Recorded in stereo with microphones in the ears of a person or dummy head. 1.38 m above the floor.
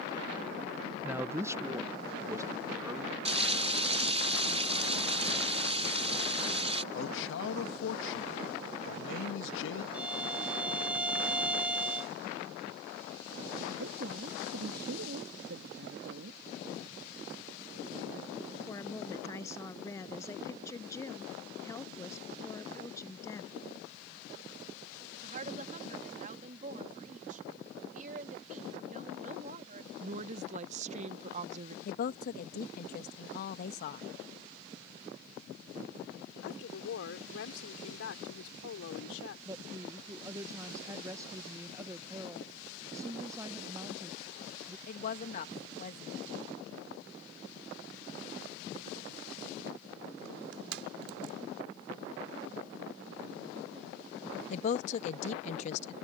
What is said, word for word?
Now this one was confirmed. A child of fortune. Her name is Jane. For a moment I saw red as I pictured Jim, helpless before approaching death. The heart of the hunter has now been born for each. Fear and defeat no, no longer. Nor does life stream for observation. They both took a deep interest in all they saw. After the war, Remsen came back to his polo and chef. But he, who other times had rescued me in other peril, as soon as I had mounted. It was enough, wasn't it? They both took a deep interest in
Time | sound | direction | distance
1.0 | a man speaking | 10° right (ahead or behind) | ?
3.2 | frying | 35° right (ahead or behind) | ?
6.9 | a man speaking | 70° left (ahead or behind) | ?
9.9 | a violin | 10° right (ahead or behind) | ?
13.7 | a woman speaking | 60° right (ahead or behind) | ?
18.7 | a woman speaking | 15° left (ahead or behind) | ?
25.2 | a woman speaking | 45° right (ahead or behind) | ?
30.0 | a woman speaking | 45° right (ahead or behind) | ?
31.9 | a woman speaking | 50° left (ahead or behind) | ?
36.4 | a woman speaking | 80° left | ?
39.5 | a woman speaking | 20° right (ahead or behind) | ?
44.9 | a woman speaking | 45° left (ahead or behind) | ?
50.2 | crushing | 70° right (ahead or behind) | ?
54.5 | a woman speaking | 40° left (ahead or behind) | ?